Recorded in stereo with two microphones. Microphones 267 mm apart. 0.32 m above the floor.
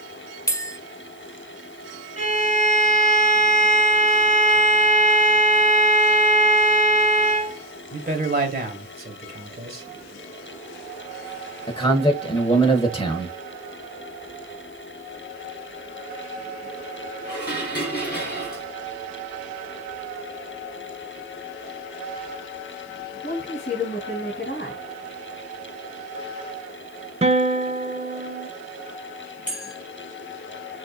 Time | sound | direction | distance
0.5 | a bell | 10° left (ahead or behind) | 0.7 m
2.2 | a violin | 30° left (ahead or behind) | 4 m
7.9 | a man speaking | 35° right (ahead or behind) | 1.7 m
11.7 | a man speaking | 20° left (ahead or behind) | 1.0 m
17.2 | dishes clattering | 35° left (ahead or behind) | 3.5 m
23.2 | a woman speaking | 40° left (ahead or behind) | 2.5 m
27.2 | a guitar | 25° right (ahead or behind) | 0.6 m
29.5 | a bell | 30° left (ahead or behind) | 4 m